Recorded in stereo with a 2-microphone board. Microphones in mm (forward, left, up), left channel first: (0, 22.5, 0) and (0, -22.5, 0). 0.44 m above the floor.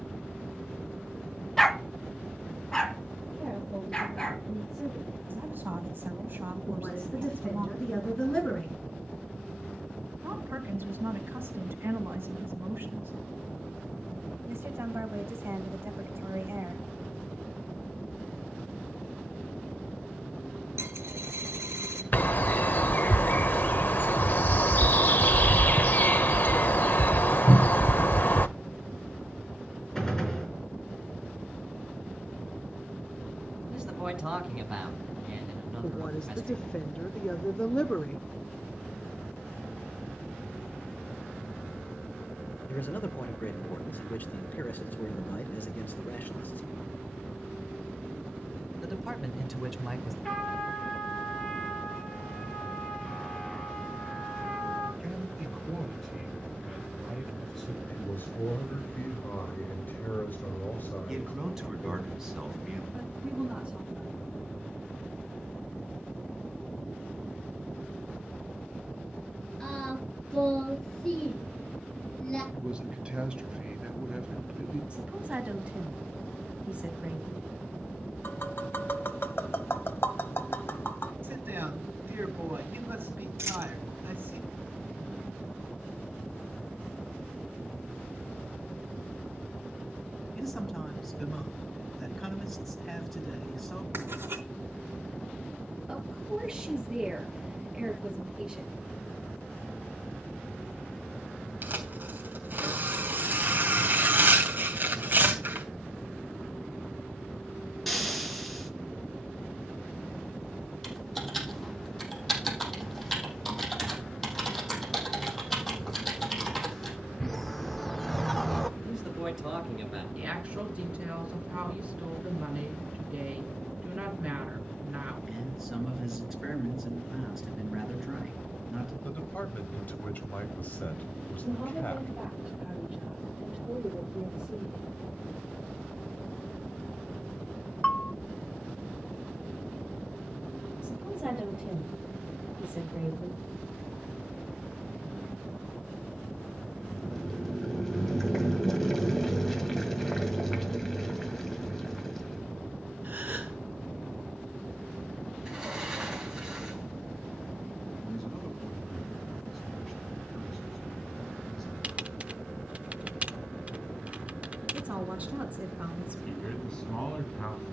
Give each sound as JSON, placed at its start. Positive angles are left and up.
{"t": 1.6, "sound": "a dog barking", "side_deg": 5, "distance_m": 0.8}
{"t": 3.3, "sound": "a woman speaking", "side_deg": -5, "distance_m": 6.5}
{"t": 5.3, "sound": "a woman speaking", "side_deg": -50, "distance_m": 3.5}
{"t": 6.7, "sound": "a woman speaking", "side_deg": 20, "distance_m": 4.5}
{"t": 10.2, "sound": "a woman speaking", "side_deg": -60, "distance_m": 3.5}
{"t": 14.5, "sound": "a woman speaking", "side_deg": -65, "distance_m": 2.0}
{"t": 20.8, "sound": "a dropped coin", "side_deg": -80, "distance_m": 1.5}
{"t": 22.1, "sound": "a bird", "side_deg": 45, "distance_m": 0.7}
{"t": 27.5, "sound": "a cupboard door", "side_deg": -60, "distance_m": 3.0}
{"t": 29.9, "sound": "a gunshot", "side_deg": 10, "distance_m": 4.5}
{"t": 33.6, "sound": "a man speaking", "side_deg": -20, "distance_m": 4.0}
{"t": 35.8, "sound": "a woman speaking", "side_deg": 20, "distance_m": 0.7}
{"t": 42.7, "sound": "a man speaking", "side_deg": 45, "distance_m": 1.2}
{"t": 48.8, "sound": "a man speaking", "side_deg": 0, "distance_m": 1.5}
{"t": 50.2, "sound": "a trumpet", "side_deg": 5, "distance_m": 4.5}
{"t": 55.0, "sound": "a man speaking", "side_deg": 0, "distance_m": 8.0}
{"t": 57.9, "sound": "a man speaking", "side_deg": 40, "distance_m": 2.0}
{"t": 61.1, "sound": "a man speaking", "side_deg": -15, "distance_m": 3.5}
{"t": 62.9, "sound": "a woman speaking", "side_deg": -25, "distance_m": 8.0}
{"t": 69.6, "sound": "singing", "side_deg": 15, "distance_m": 6.0}
{"t": 72.5, "sound": "a man speaking", "side_deg": -25, "distance_m": 3.0}
{"t": 74.9, "sound": "a woman speaking", "side_deg": -30, "distance_m": 3.5}
{"t": 78.2, "sound": "tapping", "side_deg": 55, "distance_m": 1.3}
{"t": 81.2, "sound": "a man speaking", "side_deg": -55, "distance_m": 4.0}
{"t": 83.4, "sound": "a dropped coin", "side_deg": -80, "distance_m": 2.5}
{"t": 90.3, "sound": "a man speaking", "side_deg": 5, "distance_m": 3.0}
{"t": 93.9, "sound": "writing", "side_deg": -65, "distance_m": 3.5}
{"t": 95.9, "sound": "a woman speaking", "side_deg": -15, "distance_m": 7.0}
{"t": 101.6, "sound": "tearing paper", "side_deg": -50, "distance_m": 3.0}
{"t": 107.9, "sound": "frying", "side_deg": 0, "distance_m": 3.0}
{"t": 110.8, "sound": "typing on a keyboard", "side_deg": 0, "distance_m": 4.0}
{"t": 117.2, "sound": "a whoosh", "side_deg": 5, "distance_m": 0.7}
{"t": 118.8, "sound": "a man speaking", "side_deg": -10, "distance_m": 5.5}
{"t": 120.1, "sound": "a woman speaking", "side_deg": -30, "distance_m": 5.5}
{"t": 125.3, "sound": "a man speaking", "side_deg": -10, "distance_m": 5.5}
{"t": 129.0, "sound": "a man speaking", "side_deg": 40, "distance_m": 2.0}
{"t": 131.4, "sound": "a woman speaking", "side_deg": -25, "distance_m": 7.5}
{"t": 137.8, "sound": "a bell", "side_deg": 25, "distance_m": 0.5}
{"t": 140.8, "sound": "a woman speaking", "side_deg": -20, "distance_m": 8.5}
{"t": 146.8, "sound": "boiling", "side_deg": 5, "distance_m": 2.0}
{"t": 153.0, "sound": "a gasp", "side_deg": -45, "distance_m": 3.0}
{"t": 155.4, "sound": "a sliding door", "side_deg": -15, "distance_m": 4.0}
{"t": 158.0, "sound": "a man speaking", "side_deg": 0, "distance_m": 4.5}
{"t": 161.8, "sound": "typing on a keyboard", "side_deg": -30, "distance_m": 0.6}
{"t": 164.7, "sound": "a woman speaking", "side_deg": -35, "distance_m": 4.5}
{"t": 166.3, "sound": "a man speaking", "side_deg": 15, "distance_m": 4.5}